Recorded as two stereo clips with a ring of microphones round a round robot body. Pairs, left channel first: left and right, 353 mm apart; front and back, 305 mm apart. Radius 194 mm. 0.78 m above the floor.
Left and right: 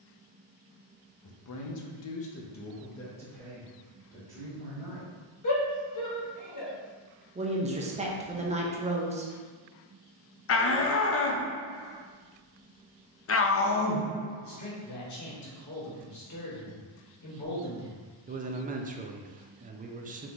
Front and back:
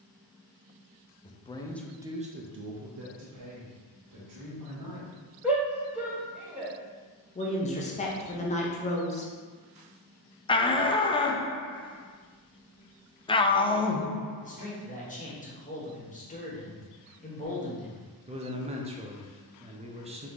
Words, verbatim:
With brains reduced to doable debt to pay, a dream for a night. Mister Peanut! William's respect for the knight rose. Ah! Oh! The strength of that chant took hold of him, stirred him, emboldened him. It was an immense relief, and we were super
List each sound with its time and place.
1.2 s a man speaking: 65° left, 0.9 m; by 5.1 s 165° right, 1.9 m
5.4 s a shout: 95° left, 1.8 m
7.3 s a woman speaking: 40° right, 0.8 m
10.5 s a shout: 65° left, 0.7 m
14.4 s a man speaking: 60° left, 1.5 m
18.3 s a man speaking: 135° right, 0.5 m